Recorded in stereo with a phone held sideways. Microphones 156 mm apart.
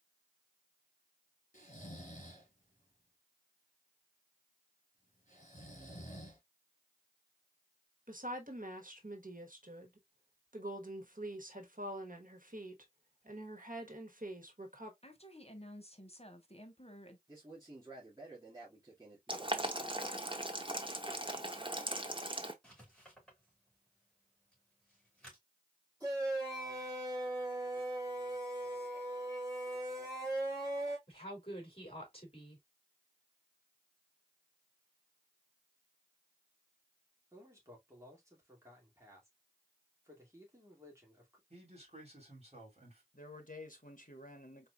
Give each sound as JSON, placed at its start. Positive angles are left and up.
{"t": 1.5, "sound": "snoring", "side_deg": 50, "distance_m": 3.0}
{"t": 8.1, "sound": "a woman speaking", "side_deg": -60, "distance_m": 1.2}
{"t": 15.0, "sound": "a woman speaking", "side_deg": 40, "distance_m": 1.0}
{"t": 17.3, "sound": "a man speaking", "side_deg": -25, "distance_m": 2.0}
{"t": 19.3, "sound": "boiling", "side_deg": -35, "distance_m": 0.7}
{"t": 22.6, "sound": "writing", "side_deg": 5, "distance_m": 3.5}
{"t": 26.0, "sound": "a shout", "side_deg": -10, "distance_m": 3.0}
{"t": 31.1, "sound": "a woman speaking", "side_deg": 35, "distance_m": 2.5}
{"t": 37.3, "sound": "a man speaking", "side_deg": -20, "distance_m": 2.5}
{"t": 41.5, "sound": "a man speaking", "side_deg": -45, "distance_m": 2.5}
{"t": 43.1, "sound": "a man speaking", "side_deg": 55, "distance_m": 1.1}